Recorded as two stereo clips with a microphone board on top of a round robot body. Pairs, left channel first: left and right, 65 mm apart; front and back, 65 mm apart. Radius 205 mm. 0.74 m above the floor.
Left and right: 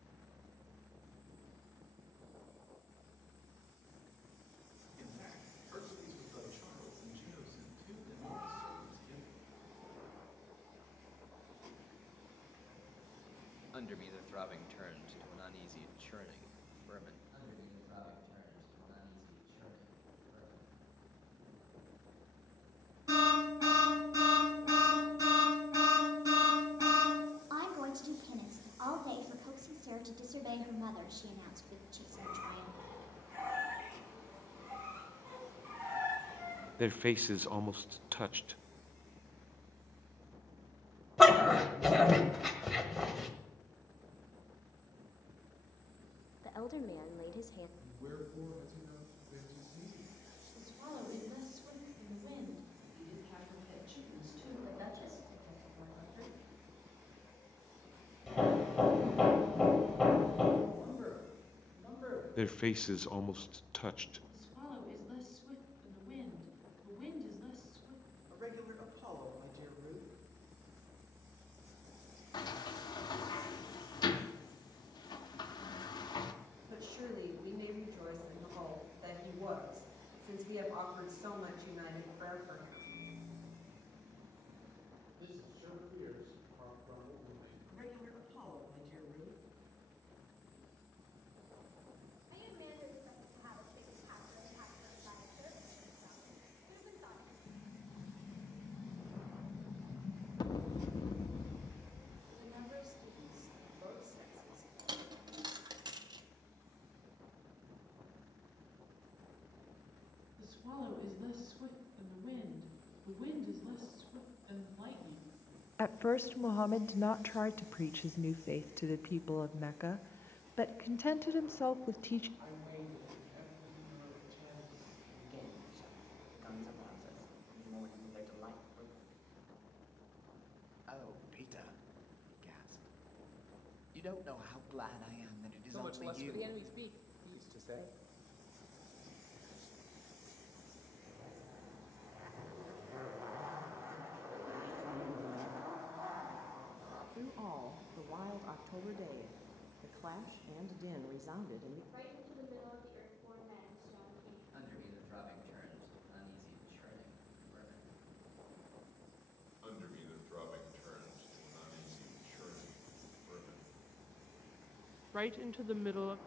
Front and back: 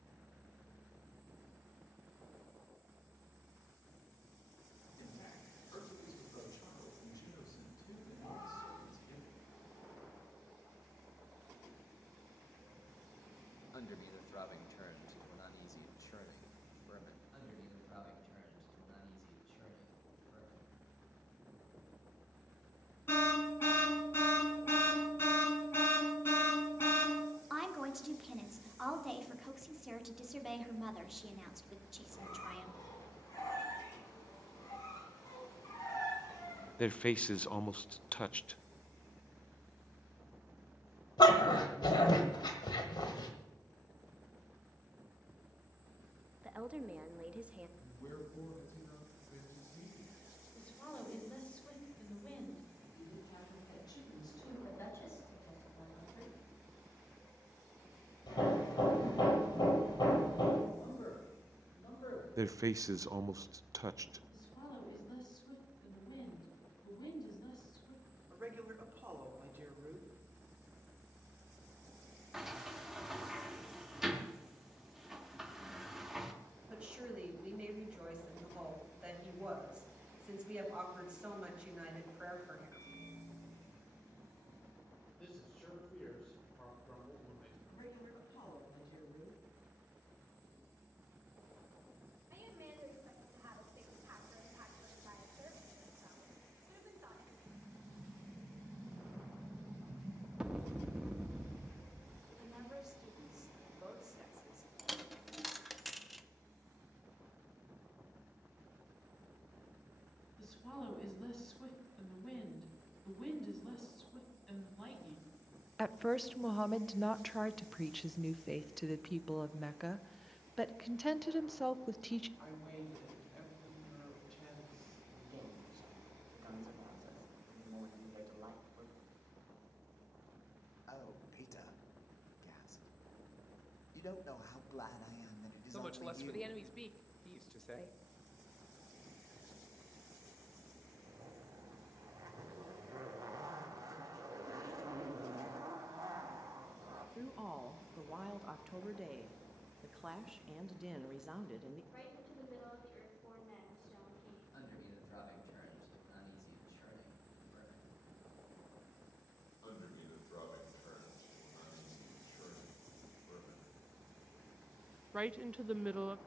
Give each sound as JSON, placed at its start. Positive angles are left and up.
{"t": 5.0, "sound": "a man speaking", "azimuth_deg": -25, "distance_m": 8.0}
{"t": 8.2, "sound": "a cat meowing", "azimuth_deg": -15, "distance_m": 8.0}
{"t": 13.7, "sound": "a man speaking", "azimuth_deg": 15, "distance_m": 1.2}
{"t": 17.3, "sound": "a man speaking", "azimuth_deg": -85, "distance_m": 5.0}
{"t": 23.1, "sound": "an alarm", "azimuth_deg": -55, "distance_m": 8.0}
{"t": 27.5, "sound": "a woman speaking", "azimuth_deg": -95, "distance_m": 1.9}
{"t": 32.1, "sound": "a squeak", "azimuth_deg": -30, "distance_m": 5.5}
{"t": 36.8, "sound": "a man speaking", "azimuth_deg": -55, "distance_m": 0.6}
{"t": 41.2, "sound": "a dog barking", "azimuth_deg": -5, "distance_m": 1.4}
{"t": 46.4, "sound": "a woman speaking", "azimuth_deg": 110, "distance_m": 1.1}
{"t": 47.8, "sound": "a man speaking", "azimuth_deg": -55, "distance_m": 7.0}
{"t": 50.5, "sound": "a woman speaking", "azimuth_deg": -75, "distance_m": 4.0}
{"t": 52.9, "sound": "a woman speaking", "azimuth_deg": -10, "distance_m": 6.5}
{"t": 54.6, "sound": "a woman speaking", "azimuth_deg": -50, "distance_m": 8.0}
{"t": 58.3, "sound": "hammering", "azimuth_deg": -5, "distance_m": 5.5}
{"t": 60.7, "sound": "a man speaking", "azimuth_deg": 0, "distance_m": 4.5}
{"t": 62.4, "sound": "a man speaking", "azimuth_deg": 165, "distance_m": 0.5}
{"t": 64.3, "sound": "a woman speaking", "azimuth_deg": 0, "distance_m": 6.5}
{"t": 68.3, "sound": "a man speaking", "azimuth_deg": -125, "distance_m": 3.5}
{"t": 72.3, "sound": "a sliding door", "azimuth_deg": 95, "distance_m": 1.0}
{"t": 76.7, "sound": "a woman speaking", "azimuth_deg": -105, "distance_m": 5.0}
{"t": 82.7, "sound": "a microwave", "azimuth_deg": -45, "distance_m": 10.0}
{"t": 85.2, "sound": "a man speaking", "azimuth_deg": -75, "distance_m": 3.5}
{"t": 87.7, "sound": "a man speaking", "azimuth_deg": -5, "distance_m": 8.5}
{"t": 92.3, "sound": "a woman speaking", "azimuth_deg": -130, "distance_m": 4.0}
{"t": 97.5, "sound": "an explosion", "azimuth_deg": 105, "distance_m": 0.9}
{"t": 102.3, "sound": "a woman speaking", "azimuth_deg": -95, "distance_m": 4.0}
{"t": 104.8, "sound": "a dropped coin", "azimuth_deg": -90, "distance_m": 0.6}
{"t": 110.4, "sound": "a woman speaking", "azimuth_deg": -85, "distance_m": 6.0}
{"t": 115.8, "sound": "a woman speaking", "azimuth_deg": 90, "distance_m": 0.8}
{"t": 122.4, "sound": "a woman speaking", "azimuth_deg": -80, "distance_m": 6.0}
{"t": 125.1, "sound": "a man speaking", "azimuth_deg": -170, "distance_m": 3.0}
{"t": 130.9, "sound": "a man speaking", "azimuth_deg": -25, "distance_m": 1.4}
{"t": 135.7, "sound": "a woman speaking", "azimuth_deg": -80, "distance_m": 1.2}
{"t": 141.0, "sound": "a zipper", "azimuth_deg": -145, "distance_m": 1.5}
{"t": 147.2, "sound": "a woman speaking", "azimuth_deg": -100, "distance_m": 1.1}
{"t": 151.9, "sound": "a woman speaking", "azimuth_deg": -65, "distance_m": 3.5}
{"t": 154.5, "sound": "a man speaking", "azimuth_deg": -35, "distance_m": 7.5}
{"t": 159.6, "sound": "a man speaking", "azimuth_deg": -20, "distance_m": 4.5}
{"t": 165.1, "sound": "a woman speaking", "azimuth_deg": -130, "distance_m": 0.5}